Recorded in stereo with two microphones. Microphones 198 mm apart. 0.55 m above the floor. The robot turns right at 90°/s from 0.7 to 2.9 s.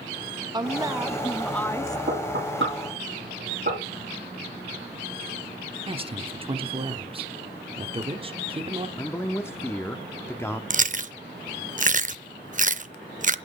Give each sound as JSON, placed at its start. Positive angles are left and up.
{"t": 0.5, "sound": "a woman speaking", "side_deg": -20, "distance_m": 0.6}
{"t": 2.1, "sound": "knocking", "side_deg": -50, "distance_m": 10.0}
{"t": 5.9, "sound": "a man speaking", "side_deg": -30, "distance_m": 1.1}
{"t": 9.0, "sound": "a man speaking", "side_deg": 15, "distance_m": 0.7}
{"t": 10.7, "sound": "chewing", "side_deg": -40, "distance_m": 0.5}